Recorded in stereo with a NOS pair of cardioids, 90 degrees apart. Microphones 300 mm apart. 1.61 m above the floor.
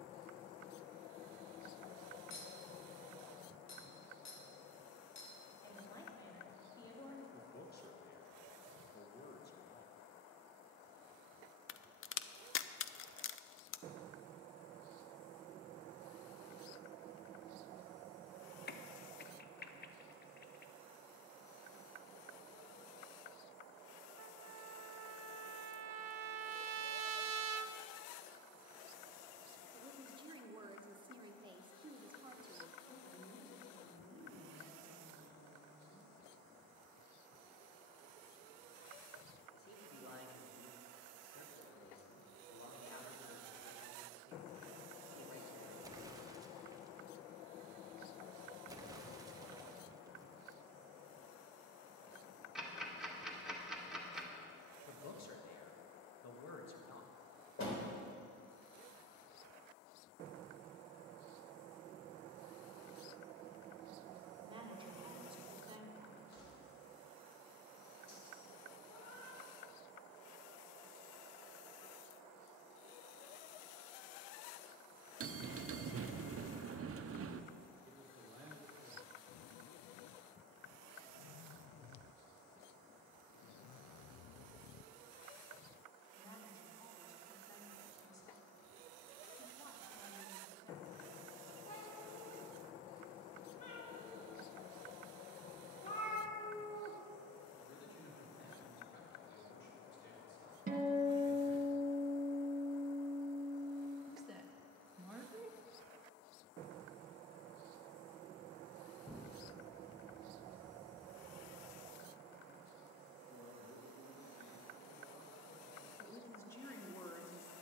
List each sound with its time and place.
2.3 s a clink: 60° left, 2.5 m
5.6 s a woman speaking: 10° left, 3 m
7.3 s a man speaking: 30° left, 1.8 m
11.7 s a crack: 45° left, 0.5 m
18.7 s a crack: 30° left, 0.9 m
24.2 s a trumpet: 60° right, 0.7 m
29.7 s a woman speaking: 15° right, 1.4 m
32.8 s a woman speaking: 55° left, 5.5 m
39.5 s a man speaking: 45° left, 3 m
45.8 s an explosion: 10° right, 1.1 m
52.5 s ticking: straight ahead, 1.9 m
54.9 s a man speaking: 60° left, 1.9 m
57.6 s a door slam: 45° left, 4.5 m
64.4 s a woman speaking: 15° right, 1.6 m
66.3 s keys jangling: 35° left, 4 m
68.9 s a cat meowing: 65° left, 3.5 m
75.2 s a bell: 45° right, 0.7 m
77.8 s a man speaking: 5° right, 1.7 m
79.3 s a zipper: 65° left, 0.6 m
86.1 s a woman speaking: 10° left, 3 m
91.7 s a cat meowing: 25° left, 3 m
97.6 s a man speaking: 35° left, 4 m
100.7 s a guitar: 25° right, 1.8 m
104.1 s a woman speaking: straight ahead, 1.0 m
109.0 s an explosion: straight ahead, 0.9 m
113.3 s a man speaking: 40° left, 3.5 m
116.0 s a woman speaking: 10° left, 2 m